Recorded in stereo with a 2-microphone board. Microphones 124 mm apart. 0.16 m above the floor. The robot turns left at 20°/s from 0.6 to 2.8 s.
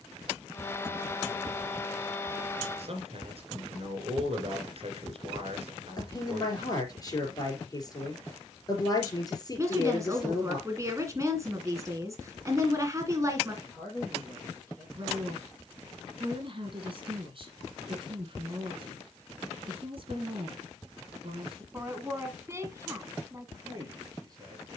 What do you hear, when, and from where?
2.8 s a man speaking: 55° right (ahead or behind), 2.5 m
6.0 s a man speaking: 30° left (ahead or behind), 3.5 m
9.6 s a woman speaking: 25° right (ahead or behind), 1.9 m
13.7 s a man speaking: centre (ahead or behind), 4.5 m
15.0 s a woman speaking: 45° right (ahead or behind), 1.8 m
21.7 s a woman speaking: 25° right (ahead or behind), 1.1 m
23.6 s a man speaking: 30° right (ahead or behind), 3 m